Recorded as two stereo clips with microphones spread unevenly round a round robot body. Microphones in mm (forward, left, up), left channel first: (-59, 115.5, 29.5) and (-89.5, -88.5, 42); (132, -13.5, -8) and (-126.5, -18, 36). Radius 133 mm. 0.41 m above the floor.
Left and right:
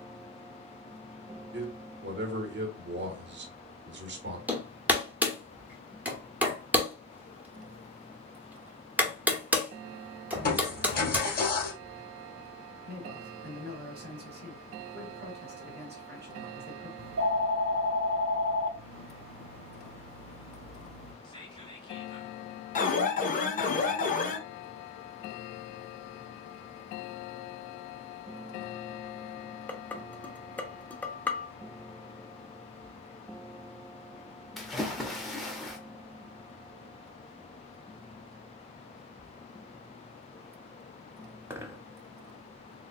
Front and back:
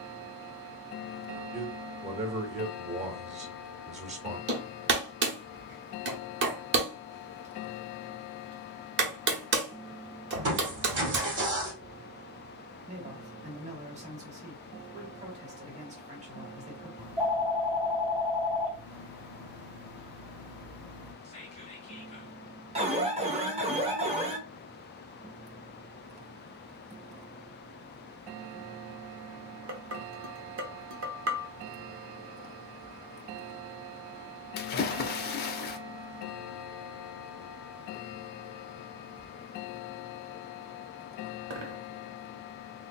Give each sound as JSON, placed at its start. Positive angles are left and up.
{"t": 1.5, "sound": "a man speaking", "azimuth_deg": -110, "distance_m": 1.2}
{"t": 4.5, "sound": "hammering", "azimuth_deg": 180, "distance_m": 1.2}
{"t": 10.3, "sound": "crushing", "azimuth_deg": 130, "distance_m": 2.0}
{"t": 12.9, "sound": "a man speaking", "azimuth_deg": -115, "distance_m": 1.7}
{"t": 17.0, "sound": "a phone ringing", "azimuth_deg": -90, "distance_m": 1.2}
{"t": 21.2, "sound": "whispering", "azimuth_deg": 30, "distance_m": 1.4}
{"t": 22.8, "sound": "an alarm", "azimuth_deg": 110, "distance_m": 0.9}
{"t": 29.7, "sound": "dishes clattering", "azimuth_deg": 155, "distance_m": 0.8}
{"t": 34.6, "sound": "a splash", "azimuth_deg": -5, "distance_m": 0.6}
{"t": 41.5, "sound": "a dropped coin", "azimuth_deg": 180, "distance_m": 0.8}